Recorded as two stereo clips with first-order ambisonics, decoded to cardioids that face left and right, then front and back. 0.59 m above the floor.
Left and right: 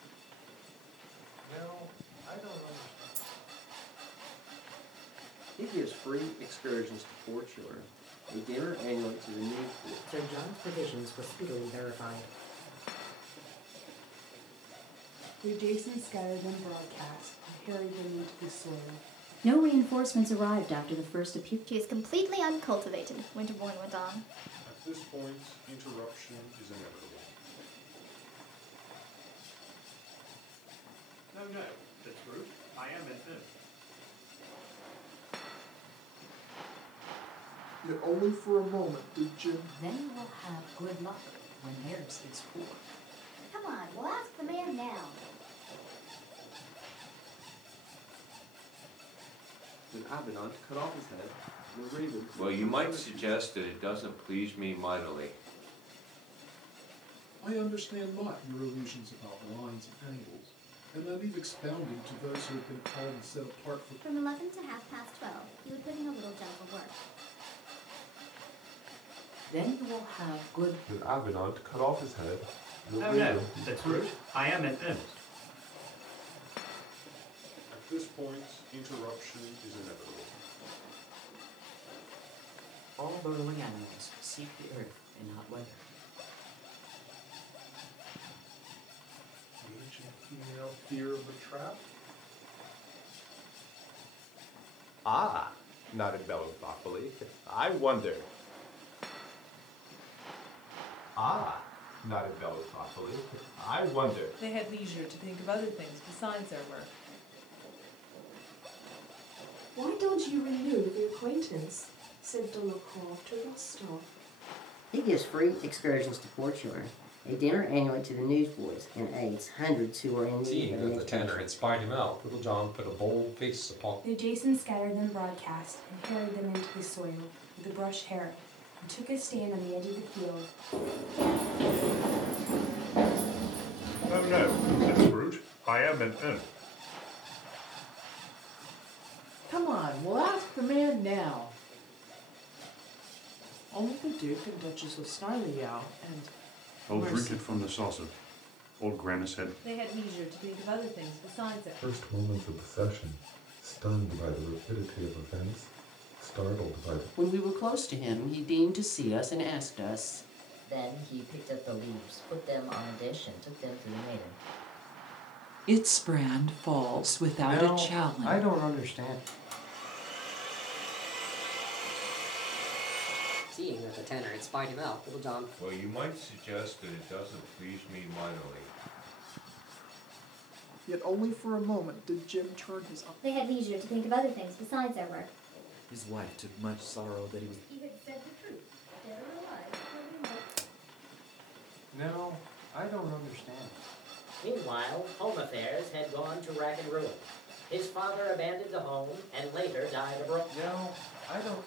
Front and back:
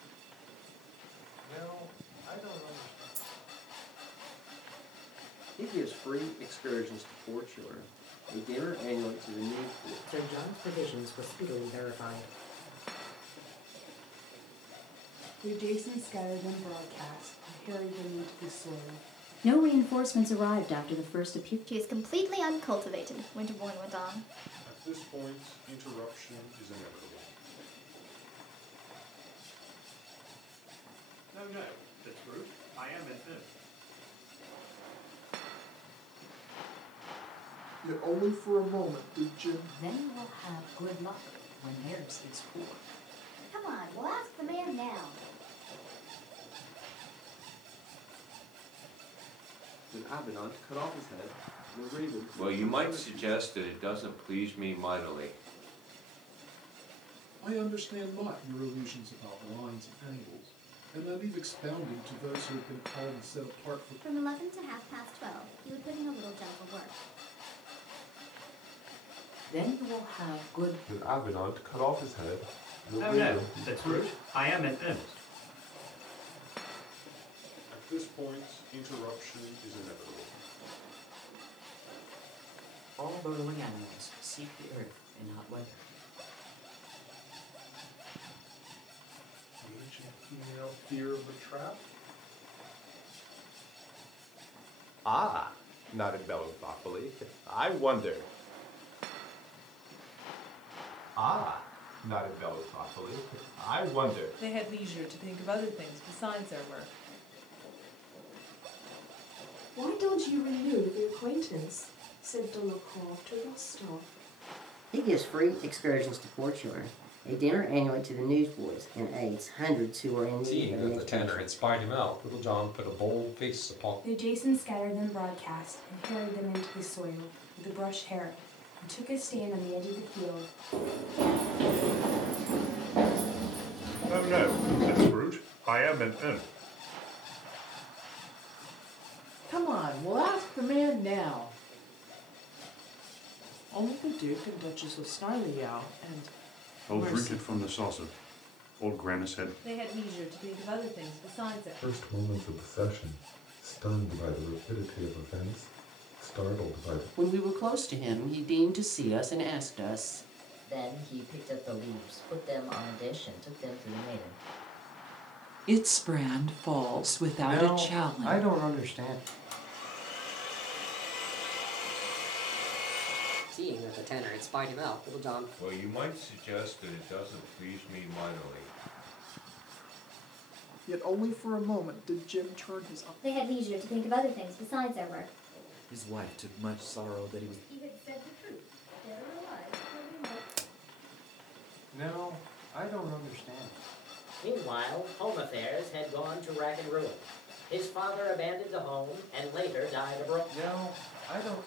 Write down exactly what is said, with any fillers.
No, I don't understand. He gives free excursions to poor children. A dinner annually to the new poor. Sir John's provisions were speedily verified. The adjacent scattered them broadcast and harried them into the soil. No reinforcements arrived after the first appeal. She is completely uncultivated, Winterbourne went on. At this point, interruption is inevitable. No, no, Fitzroot. I am infant. Yet only for a moment did Jim... Then you will have good luck when theirs is poor. Come on, we'll ask the man now. Then Avenant cut off his head, and the raven... Well, you might suggest that it doesn't please me mightily. I understand not your illusions about lines and angles, and I leave expounding to those who have been called and set apart for... From eleven to half past twelve, you would put in a little job of work. Then you will have good... Then Avenant cut off his head. No, no, that's rude. I am in earnest. At this point, interruption is inevitable. All burrowing animals seek the earth in hot weather. The ancient female fear of the trap? Ah, nodded Bello thoughtfully. I wonder. Ah, nodded Bello thoughtfully. I wonder. They had leisure to think of other things besides their work. Why don't you renew the acquaintance? Said Delacour to Rostov. He gives free excursions to poor children, a dinner annually to the newsboys, and aids hundreds who are in need. Seeing that the tenor had spied him out, Little John put a bold face upon. The adjacent scattered them broadcast and carried them into the soil with a brush harrow, and took his stand on the edge of the field. Oh no, said Scrooge. I am an inn. Come on, we'll ask the man now. Only the Duke and Duchess of Snarleyow and... I'll drink it from the saucer. Old Grannis had... They had leisure to think of other things besides it. First moments of the session, stunned by the rapidity of events, startled by the... When we were close to him, he deigned to see us and asked us. Then he picked up the leaves, put them on a dish, and took them to the maiden. Its brand falls without now, a challenge. I don't understand. Seeing that the tenor had spied him out, Little John... Well, you might suggest that it doesn't please me mightily. Yet only for a moment did Jim turn his... They had leisure to think of other things besides their work. His wife took much sorrow that he was... He had said the truth. Dead or alive, no, I don't understand. Meanwhile, home affairs had gone to rack and ruin. His father abandoned the home and later died abroad. No, I don't...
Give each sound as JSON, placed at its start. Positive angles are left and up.
{"t": 1.4, "sound": "a man speaking", "azimuth_deg": -30, "distance_m": 2.0}
{"t": 3.1, "sound": "a dropped coin", "azimuth_deg": -115, "distance_m": 0.7}
{"t": 5.6, "sound": "a man speaking", "azimuth_deg": -45, "distance_m": 0.9}
{"t": 10.1, "sound": "a man speaking", "azimuth_deg": -10, "distance_m": 0.9}
{"t": 15.4, "sound": "a woman speaking", "azimuth_deg": -110, "distance_m": 1.0}
{"t": 19.4, "sound": "a woman speaking", "azimuth_deg": -20, "distance_m": 0.7}
{"t": 21.7, "sound": "a woman speaking", "azimuth_deg": -105, "distance_m": 0.6}
{"t": 24.6, "sound": "a man speaking", "azimuth_deg": 145, "distance_m": 1.2}
{"t": 31.3, "sound": "a man speaking", "azimuth_deg": -150, "distance_m": 1.5}
{"t": 37.8, "sound": "a woman speaking", "azimuth_deg": -135, "distance_m": 1.4}
{"t": 39.8, "sound": "a woman speaking", "azimuth_deg": 0, "distance_m": 1.6}
{"t": 43.5, "sound": "a woman speaking", "azimuth_deg": -160, "distance_m": 1.8}
{"t": 49.9, "sound": "a man speaking", "azimuth_deg": -45, "distance_m": 1.0}
{"t": 52.4, "sound": "a man speaking", "azimuth_deg": -145, "distance_m": 1.4}
{"t": 57.4, "sound": "a man speaking", "azimuth_deg": 165, "distance_m": 2.0}
{"t": 64.0, "sound": "a woman speaking", "azimuth_deg": -140, "distance_m": 1.2}
{"t": 69.5, "sound": "a woman speaking", "azimuth_deg": -30, "distance_m": 1.3}
{"t": 70.9, "sound": "a man speaking", "azimuth_deg": -45, "distance_m": 2.5}
{"t": 73.0, "sound": "a man speaking", "azimuth_deg": -40, "distance_m": 3.0}
{"t": 77.7, "sound": "a man speaking", "azimuth_deg": -10, "distance_m": 1.4}
{"t": 83.0, "sound": "a man speaking", "azimuth_deg": -130, "distance_m": 1.6}
{"t": 89.6, "sound": "a man speaking", "azimuth_deg": -15, "distance_m": 1.6}
{"t": 95.0, "sound": "a man speaking", "azimuth_deg": 85, "distance_m": 0.6}
{"t": 101.2, "sound": "a man speaking", "azimuth_deg": 160, "distance_m": 2.0}
{"t": 104.4, "sound": "a woman speaking", "azimuth_deg": 65, "distance_m": 0.8}
{"t": 109.8, "sound": "a woman speaking", "azimuth_deg": -50, "distance_m": 2.0}
{"t": 114.9, "sound": "a man speaking", "azimuth_deg": 120, "distance_m": 1.0}
{"t": 120.4, "sound": "a man speaking", "azimuth_deg": 5, "distance_m": 1.1}
{"t": 124.0, "sound": "a woman speaking", "azimuth_deg": -85, "distance_m": 1.8}
{"t": 130.7, "sound": "running footsteps", "azimuth_deg": -170, "distance_m": 2.0}
{"t": 134.1, "sound": "a man speaking", "azimuth_deg": 140, "distance_m": 0.8}
{"t": 139.5, "sound": "a woman speaking", "azimuth_deg": -110, "distance_m": 1.1}
{"t": 143.7, "sound": "a woman speaking", "azimuth_deg": 10, "distance_m": 1.2}
{"t": 146.9, "sound": "a man speaking", "azimuth_deg": -20, "distance_m": 0.8}
{"t": 149.6, "sound": "a woman speaking", "azimuth_deg": -105, "distance_m": 0.9}
{"t": 151.8, "sound": "a man speaking", "azimuth_deg": -40, "distance_m": 2.5}
{"t": 157.2, "sound": "a woman speaking", "azimuth_deg": 130, "distance_m": 0.9}
{"t": 160.7, "sound": "a man speaking", "azimuth_deg": -100, "distance_m": 1.7}
{"t": 165.7, "sound": "a woman speaking", "azimuth_deg": -115, "distance_m": 0.7}
{"t": 167.4, "sound": "a man speaking", "azimuth_deg": 110, "distance_m": 0.9}
{"t": 169.3, "sound": "a blender", "azimuth_deg": -15, "distance_m": 2.0}
{"t": 173.5, "sound": "a man speaking", "azimuth_deg": 180, "distance_m": 1.0}
{"t": 175.6, "sound": "a man speaking", "azimuth_deg": -5, "distance_m": 2.5}
{"t": 180.9, "sound": "a woman speaking", "azimuth_deg": -50, "distance_m": 0.6}
{"t": 183.2, "sound": "a woman speaking", "azimuth_deg": -90, "distance_m": 1.1}
{"t": 185.9, "sound": "a man speaking", "azimuth_deg": 110, "distance_m": 0.7}
{"t": 187.7, "sound": "a woman speaking", "azimuth_deg": -50, "distance_m": 3.0}
{"t": 190.5, "sound": "a crack", "azimuth_deg": -155, "distance_m": 0.5}
{"t": 191.9, "sound": "a man speaking", "azimuth_deg": -100, "distance_m": 1.4}
{"t": 194.4, "sound": "a man speaking", "azimuth_deg": -35, "distance_m": 2.5}
{"t": 200.5, "sound": "a man speaking", "azimuth_deg": 110, "distance_m": 0.9}